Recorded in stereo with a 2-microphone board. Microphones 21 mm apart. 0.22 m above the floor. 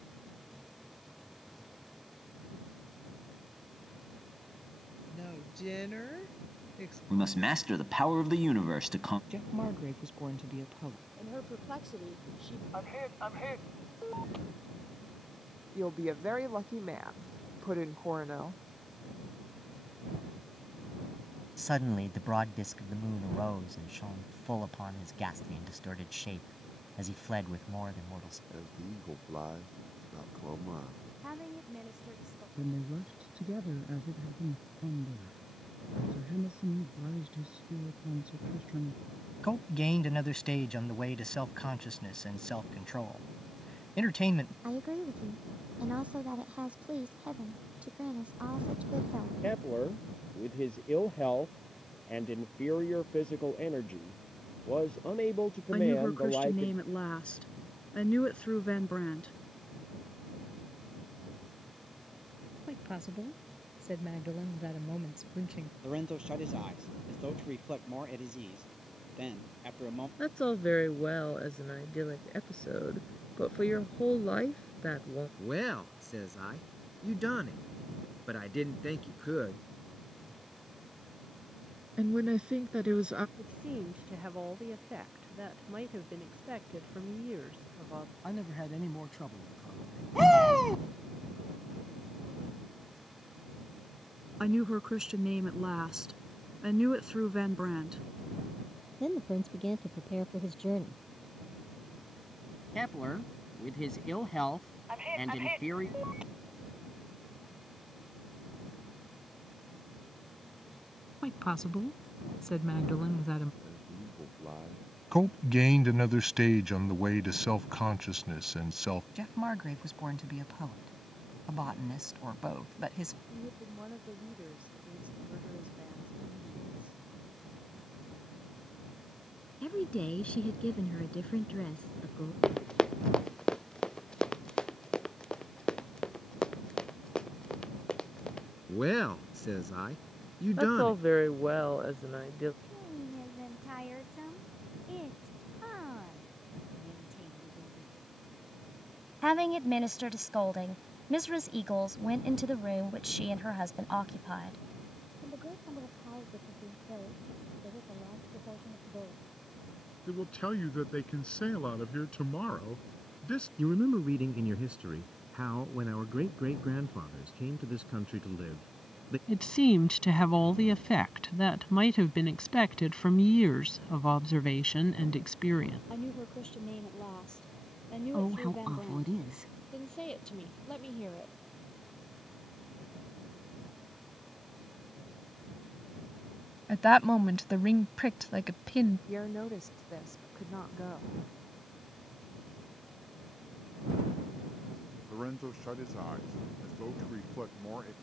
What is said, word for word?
No dinner? We must master the power of the universe to come. Jeff Margrave was born to be a poet. In her perplexity, she... I'm hit! I'm hit! You'll be a very lucky man, put in Coronel. Suddenly, the broad disk of the moon arose and shone full upon his ghastly and distorted shape as he fled with more than mortal speed. As the eagle flies, not twelve miles. Having administered a... When they rushed together as it had been thunder, Sir Hamilton raised his spear upon Sir Tristram. Cope gained another stage on the way to self-consciousness and self-control. Entertainment... I agree with you, and also that it has pleased heaven to grant us all such good health. Kepler, with his ill health and inferior physical energy, was unable to command the like... I knew her Christian name at last. I knew it through Van Brandt. Quite possible, said Magdalen without a moment's flinching. Lorenzo shut his eyes, as though to reflect more at his ease. Then, after a moment... That's all very well as an idyllic episode, but for your whole life, that won't... Well, says I, you done it, but I didn't think you could. And when I think that it was... It seemed to have all the effect that might have been expected from years of... Uh, I never had any more trouble with her. I knew her Christian name at last. I knew it through Van Brandt. Then the prince began to prepare for his journey. Kepler, with his ill health hit, and inferior... Quite possible, said Magdalen without a... Cope gained another stage on the way to self-consciousness and self... Jeff Margrave was born to be a poet, a botanist, or both, but his... He had been one of the leaders against the murderous band of Indians. Every day she had given her a different dress of gold. Well, says I, you done it. That's all very well as an ideal. Killing isn't tiresome. It's fun, maintained the baby. Having administered a scolding, Misra's Eagles went into the room which she and her husband occupied. In the great number of cows which have been killed, there was a large proportion of gold. It will tell you that they can sail out of here tomorrow. This... You remember reading in your history how, when our great-great-grandfathers came to this country to live, they... It seemed to have all the effect that might have been expected from years of observation and experience. I knew her Christian name at last. I knew oh, it how Van awful Brandt. It is. Then say it to me. Let me hear it. At that moment, the ring pricked like a pin. Pierre noticed this, but could not go. Lorenzo shut his eyes, as though to reflect more...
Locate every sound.
5.1 s a woman speaking: 15° left (ahead or behind); by 7.0 s 30° left (ahead or behind)
7.1 s a man speaking: 25° right (ahead or behind)
9.3 s a woman speaking: 25° right (ahead or behind)
11.2 s a woman speaking: 15° right (ahead or behind)
12.7 s a man speaking: 25° left (ahead or behind)
15.8 s a woman speaking: 70° right (ahead or behind)
21.6 s a man speaking: centre (ahead or behind)
28.5 s a man speaking: 55° right (ahead or behind)
31.2 s a woman speaking: 30° right (ahead or behind)
32.6 s a woman speaking: 60° right (ahead or behind)
39.4 s a man speaking: 30° left (ahead or behind)
44.6 s a woman speaking: 80° right
49.4 s a man speaking: 55° left (ahead or behind)
55.7 s a woman speaking: 60° left (ahead or behind)
62.7 s a woman speaking: 30° right (ahead or behind)
65.8 s a man speaking: 40° right (ahead or behind)
70.2 s a woman speaking: 50° left (ahead or behind)
75.4 s a man speaking: 5° left (ahead or behind)
82.0 s a woman speaking: 45° right (ahead or behind)
83.4 s a woman speaking: 75° right (ahead or behind)
88.2 s a man speaking: 10° left (ahead or behind)
90.2 s a shout: 5° right (ahead or behind)
94.4 s a woman speaking: 25° right (ahead or behind)
99.0 s a woman speaking: 20° left (ahead or behind)
102.8 s a man speaking: 25° left (ahead or behind)
104.9 s a man speaking: 40° right (ahead or behind)
111.2 s a woman speaking: 25° left (ahead or behind)
113.6 s a man speaking: 65° right (ahead or behind)
115.1 s a man speaking: 20° right (ahead or behind)
119.2 s a woman speaking: 25° right (ahead or behind)
123.3 s a woman speaking: 85° right
129.6 s a woman speaking: 65° left (ahead or behind)
132.4 s running footsteps: 35° left (ahead or behind); by 138.5 s 50° left (ahead or behind)
138.7 s a man speaking: centre (ahead or behind)
140.6 s a woman speaking: 10° right (ahead or behind)
142.6 s a woman speaking: 20° right (ahead or behind)
149.2 s a woman speaking: 10° right (ahead or behind)
155.2 s a woman speaking: 50° right (ahead or behind)
160.1 s a man speaking: 55° left (ahead or behind)
163.6 s a man speaking: 55° right (ahead or behind)
169.3 s a woman speaking: 35° left (ahead or behind)
175.9 s a woman speaking: 45° left (ahead or behind)
178.1 s a woman speaking: 40° right (ahead or behind)
179.7 s a woman speaking: 35° left (ahead or behind)
186.7 s a woman speaking: 5° left (ahead or behind)
189.1 s a woman speaking: 15° left (ahead or behind)
195.1 s a man speaking: 15° right (ahead or behind)